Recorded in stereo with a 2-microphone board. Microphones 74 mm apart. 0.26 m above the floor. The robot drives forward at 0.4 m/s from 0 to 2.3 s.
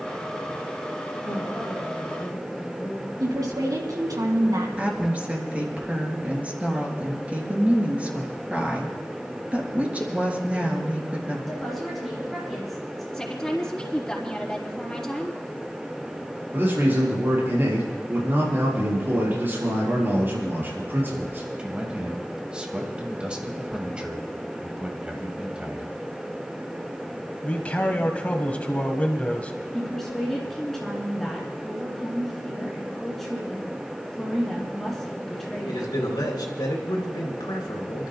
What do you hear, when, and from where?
1.2 s a woman speaking: 5° left (ahead or behind), 6.5 m
3.2 s a woman speaking: 60° right (ahead or behind), 2.5 m
4.8 s a woman speaking: 20° right (ahead or behind), 3.5 m
11.5 s a woman speaking: centre (ahead or behind), 6.5 m
13.1 s a woman speaking: 5° left (ahead or behind), 4 m
16.5 s a man speaking: 30° right (ahead or behind), 5.5 m
21.6 s a man speaking: 15° right (ahead or behind), 1.7 m
27.4 s a man speaking: 20° left (ahead or behind), 1.6 m
29.7 s a woman speaking: 5° left (ahead or behind), 3.5 m
35.7 s a man speaking: 65° left (ahead or behind), 3 m